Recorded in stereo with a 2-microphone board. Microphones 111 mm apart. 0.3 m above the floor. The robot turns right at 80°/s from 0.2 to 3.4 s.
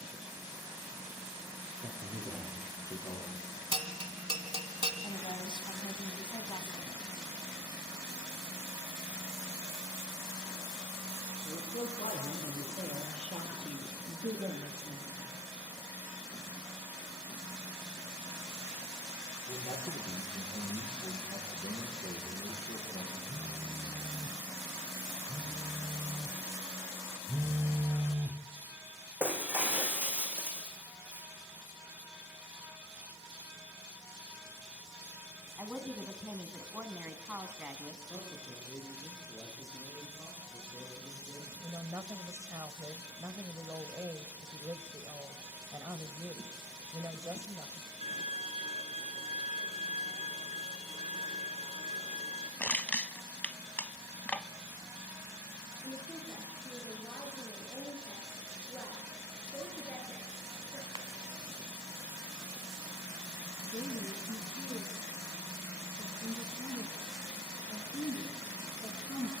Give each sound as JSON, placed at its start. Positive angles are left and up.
{"t": 1.8, "sound": "a man speaking", "azimuth_deg": -55, "distance_m": 7.5}
{"t": 3.7, "sound": "a bell", "side_deg": -55, "distance_m": 1.5}
{"t": 5.0, "sound": "a woman speaking", "side_deg": 50, "distance_m": 1.9}
{"t": 11.4, "sound": "a man speaking", "side_deg": 70, "distance_m": 5.0}
{"t": 12.8, "sound": "a woman speaking", "side_deg": -65, "distance_m": 6.5}
{"t": 19.5, "sound": "a man speaking", "side_deg": 65, "distance_m": 7.0}
{"t": 23.3, "sound": "a phone buzzing", "side_deg": -20, "distance_m": 1.8}
{"t": 29.2, "sound": "breaking glass", "side_deg": -15, "distance_m": 4.0}
{"t": 35.6, "sound": "a woman speaking", "side_deg": -15, "distance_m": 2.5}
{"t": 38.1, "sound": "a man speaking", "side_deg": -5, "distance_m": 9.5}
{"t": 41.6, "sound": "a woman speaking", "side_deg": -30, "distance_m": 1.1}
{"t": 48.0, "sound": "a violin", "side_deg": -75, "distance_m": 2.5}
{"t": 52.6, "sound": "crushing", "side_deg": 15, "distance_m": 0.5}
{"t": 55.8, "sound": "a woman speaking", "side_deg": 10, "distance_m": 5.0}
{"t": 61.0, "sound": "a clap", "side_deg": -55, "distance_m": 2.5}
{"t": 63.7, "sound": "a woman speaking", "side_deg": 55, "distance_m": 6.0}